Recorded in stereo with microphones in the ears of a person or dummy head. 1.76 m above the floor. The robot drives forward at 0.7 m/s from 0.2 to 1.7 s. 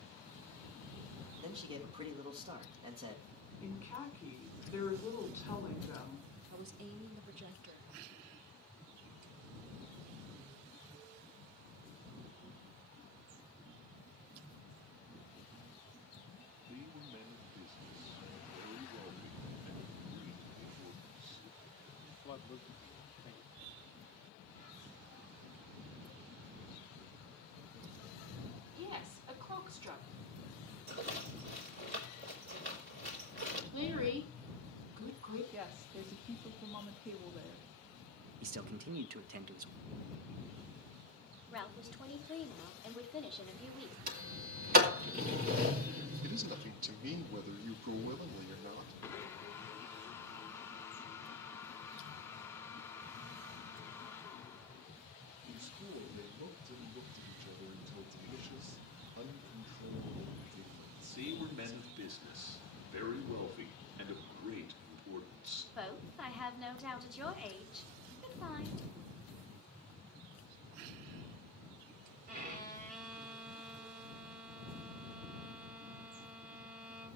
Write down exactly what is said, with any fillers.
Then she gave a pretty little start and said, "In khaki, there is little telling them." I was aiming the projector. Being a man of business, very wealthy, and free importance. What book? Thank you. Yes, a clock struck. Larry. Good, quick. Yes, there's a heap of them on the table there. He still continued to attend to his work. Ralph was twenty-three now and would finish in a few weeks. It is nothing to me whether you go willingly or not. In school, they looked and looked at each other until delicious, uncontrollable indifference. They were men of business, very wealthy, and of great importance. Both, I have no doubt, at your age. But fine.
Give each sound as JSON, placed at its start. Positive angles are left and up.
{"t": 1.4, "sound": "a man speaking", "side_deg": -35, "distance_m": 1.8}
{"t": 3.6, "sound": "a woman speaking", "side_deg": 15, "distance_m": 6.0}
{"t": 6.5, "sound": "a woman speaking", "side_deg": -45, "distance_m": 0.9}
{"t": 16.7, "sound": "a man speaking", "side_deg": -45, "distance_m": 1.0}
{"t": 22.2, "sound": "a man speaking", "side_deg": 25, "distance_m": 0.5}
{"t": 28.8, "sound": "a woman speaking", "side_deg": -30, "distance_m": 3.5}
{"t": 30.9, "sound": "a rattle", "side_deg": -60, "distance_m": 3.5}
{"t": 33.7, "sound": "a woman speaking", "side_deg": -90, "distance_m": 7.0}
{"t": 35.5, "sound": "a woman speaking", "side_deg": 0, "distance_m": 0.8}
{"t": 38.4, "sound": "a man speaking", "side_deg": -50, "distance_m": 0.5}
{"t": 41.5, "sound": "a woman speaking", "side_deg": 0, "distance_m": 1.8}
{"t": 44.1, "sound": "a sliding door", "side_deg": -55, "distance_m": 2.5}
{"t": 46.2, "sound": "a man speaking", "side_deg": -50, "distance_m": 1.9}
{"t": 49.0, "sound": "a blender", "side_deg": 15, "distance_m": 0.9}
{"t": 55.5, "sound": "a man speaking", "side_deg": -70, "distance_m": 2.5}
{"t": 61.1, "sound": "a man speaking", "side_deg": -70, "distance_m": 3.5}
{"t": 65.8, "sound": "a woman speaking", "side_deg": 0, "distance_m": 2.0}
{"t": 72.3, "sound": "a violin", "side_deg": -50, "distance_m": 0.9}